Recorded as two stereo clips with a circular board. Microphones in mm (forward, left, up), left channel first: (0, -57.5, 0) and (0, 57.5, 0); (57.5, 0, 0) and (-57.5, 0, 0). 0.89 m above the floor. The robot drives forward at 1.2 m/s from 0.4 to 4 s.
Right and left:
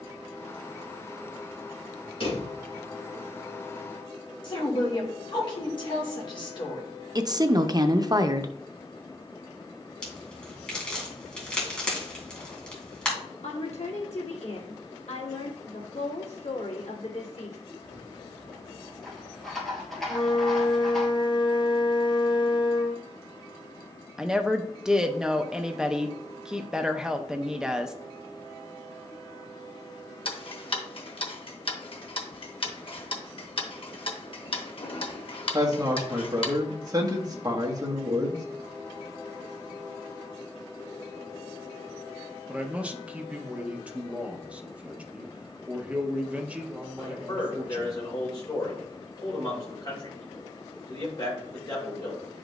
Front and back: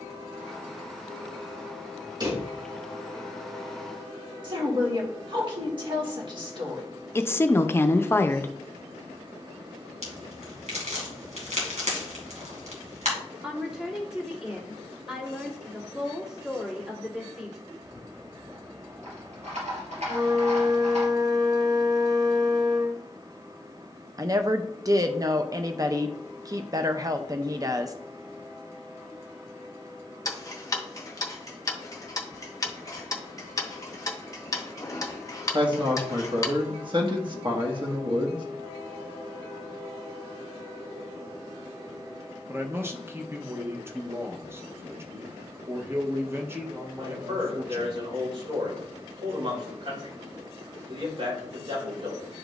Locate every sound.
2.2 s a drawer: 130° right, 3.5 m
4.4 s a woman speaking: 135° right, 2.5 m
7.2 s a woman speaking: 60° left, 0.6 m
10.0 s a crack: 170° right, 2.5 m
13.4 s a woman speaking: 95° right, 2.5 m
17.8 s a rattle: straight behind, 3.5 m
20.1 s a flute: 130° right, 0.7 m
24.2 s a woman speaking: 170° left, 0.6 m
30.2 s ticking: 55° right, 1.0 m
35.5 s a woman speaking: 140° left, 1.5 m
42.5 s a man speaking: 150° left, 0.8 m
47.0 s a man speaking: 140° right, 4.5 m